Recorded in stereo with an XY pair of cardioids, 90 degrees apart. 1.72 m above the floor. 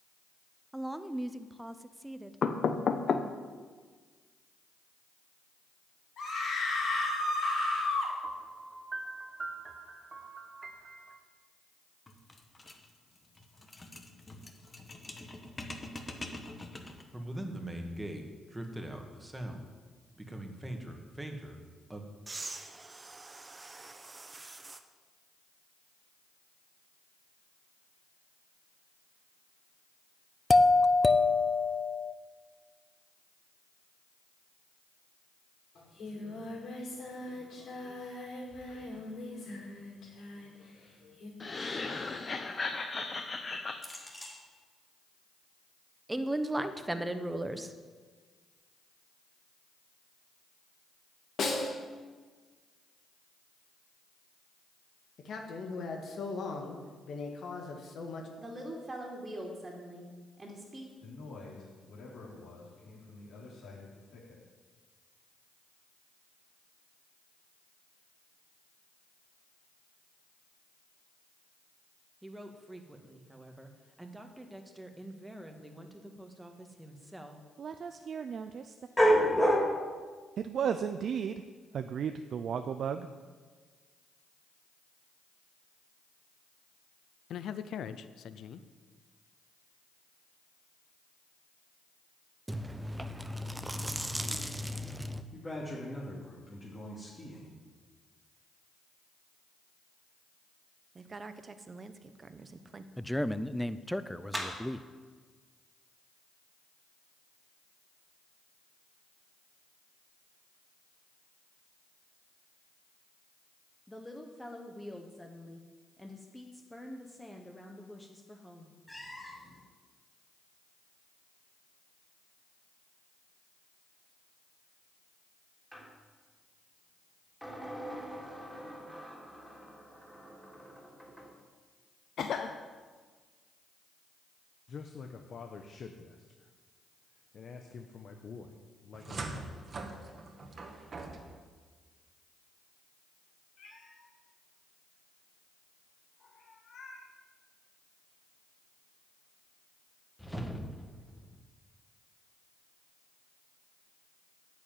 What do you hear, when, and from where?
0.7 s a woman speaking: 10° right, 0.8 m
2.4 s knocking: 55° left, 1.0 m
6.2 s a scream: 65° left, 6 m
8.2 s a piano: 35° right, 1.2 m
12.1 s a rattle: 20° left, 1.5 m
17.1 s a man speaking: 15° right, 2 m
22.3 s breathing: 30° right, 1.0 m
30.5 s a doorbell: 25° left, 0.6 m
35.8 s singing: 60° left, 5.5 m
41.4 s laughter: 30° left, 1.0 m
43.8 s a clink: 5° left, 4 m
46.1 s a woman speaking: 15° right, 1.1 m
51.4 s a snare drum: 50° left, 2.5 m
55.2 s a man speaking: 60° left, 1.7 m
58.4 s a woman speaking: 25° right, 2.5 m
61.0 s a man speaking: 65° left, 4 m
72.2 s a woman speaking: 15° right, 1.7 m
77.6 s a woman speaking: 55° right, 0.6 m
79.0 s a dog barking: 5° left, 3.5 m
80.4 s a man speaking: 65° right, 0.5 m
87.3 s a man speaking: 70° left, 0.7 m
92.5 s chewing: 15° right, 0.8 m
95.3 s a man speaking: 20° left, 3 m
101.0 s a woman speaking: 35° right, 1.0 m
103.0 s a man speaking: straight ahead, 0.6 m
104.3 s a clap: 10° right, 2.5 m
113.9 s a woman speaking: 5° left, 1.2 m
118.9 s a cat meowing: 5° left, 5 m
125.7 s a squeak: 5° right, 3 m
132.2 s a cough: 65° left, 0.8 m
134.7 s a man speaking: 50° left, 1.0 m
138.9 s a cupboard door: 45° right, 1.6 m
143.6 s a cat meowing: 60° left, 3.5 m
150.2 s a whoosh: straight ahead, 1.6 m